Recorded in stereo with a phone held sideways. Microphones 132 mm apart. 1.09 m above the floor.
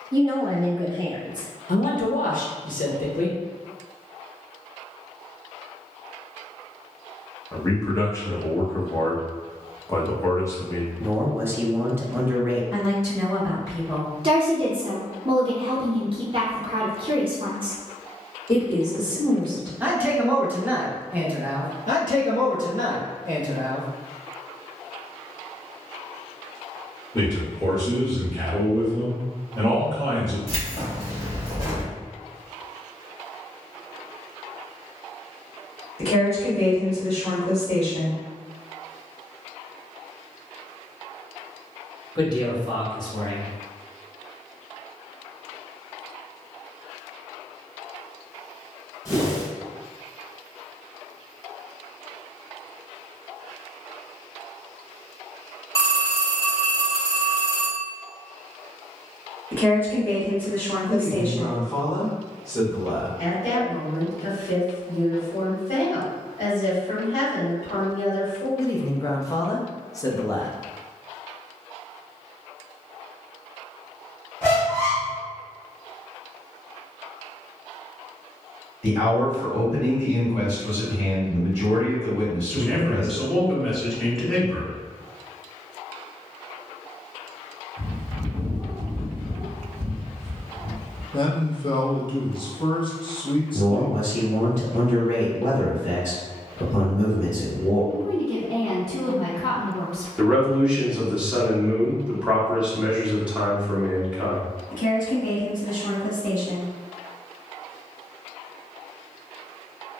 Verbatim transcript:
You know I'm in good hands. I want to wash, he said thickly. A reproduction of a work of art by the artist of me. Nor was he one to underrate. I like to know about people. Darcy did so, Mulligan helping him keep back the crowd of curious ones. It is a similarist. I'd take him over tonight, answered Al. I'd take him over tonight, answered Al. They took horses and cattle with them, and all kinds of... The carriage conveyed him to the Schorncliffe station. Good deal of fog this morning. The carriage conveyed him to the Schorncliffe station. Follow? Said the lad. At that moment, a fifth uniform fell, as if from heaven upon the other four. Good evening, grandfather, said the lad. The hour for opening the inquest was at hand, and the majority of the witnesses were present. A welcome message came to Egbert. Benton fell into his first sweet sleep. Nor was he one to underrate weather effects upon movements at war. I'm going to give Anne two of my cotton wools. The revolutions of the sun and moon, the properest measures of time for mankind. The carriage conveyed him to the Schorncliffe station.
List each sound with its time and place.
0.1 s a woman speaking: 30° right (ahead or behind), 0.9 m
1.7 s a man speaking: 80° left, 0.8 m
7.5 s a man speaking: 20° left (ahead or behind), 0.7 m
11.0 s a man speaking: 15° right (ahead or behind), 0.5 m
12.7 s a woman speaking: 25° left (ahead or behind), 1.9 m
14.2 s a woman speaking: 40° right (ahead or behind), 0.6 m
18.5 s a woman speaking: 40° left (ahead or behind), 1.5 m
19.8 s a man speaking: 15° right (ahead or behind), 0.7 m
21.9 s a man speaking: 70° left (ahead or behind), 1.2 m
27.1 s a man speaking: 25° left (ahead or behind), 1.4 m
30.5 s keys jangling: 50° left (ahead or behind), 1.6 m
36.0 s a woman speaking: 55° left (ahead or behind), 1.3 m
42.1 s a man speaking: 30° left (ahead or behind), 0.9 m
49.0 s a whoosh: 25° left (ahead or behind), 1.8 m
55.8 s a phone ringing: 25° left (ahead or behind), 1.9 m
59.5 s a woman speaking: 15° left (ahead or behind), 1.3 m
60.9 s a man speaking: 20° left (ahead or behind), 1.4 m
63.2 s a woman speaking: 60° left (ahead or behind), 1.4 m
68.6 s a man speaking: 25° left (ahead or behind), 0.6 m
74.4 s a squeak: 15° left (ahead or behind), 1.6 m
78.8 s a man speaking: 50° left (ahead or behind), 1.8 m
82.5 s a man speaking: centre (ahead or behind), 1.2 m
87.8 s a bird: centre (ahead or behind), 1.1 m
91.1 s a man speaking: 40° left (ahead or behind), 0.6 m
93.5 s a man speaking: 65° left (ahead or behind), 1.5 m
97.9 s a woman speaking: 30° left (ahead or behind), 0.6 m
100.2 s a man speaking: 10° right (ahead or behind), 0.8 m
104.7 s a woman speaking: 80° left, 1.1 m